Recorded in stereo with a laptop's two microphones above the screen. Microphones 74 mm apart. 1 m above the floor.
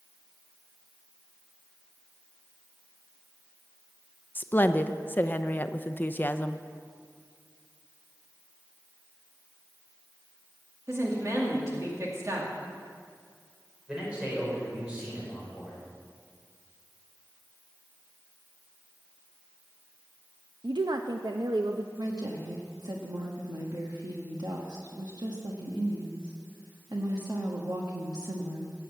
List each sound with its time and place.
4.3 s a woman speaking: 25° left (ahead or behind), 0.6 m
10.9 s a woman speaking: 40° right (ahead or behind), 2.5 m
13.9 s a man speaking: 15° right (ahead or behind), 5 m
20.6 s a woman speaking: 75° right (ahead or behind), 0.7 m
22.0 s a woman speaking: 60° right (ahead or behind), 1.2 m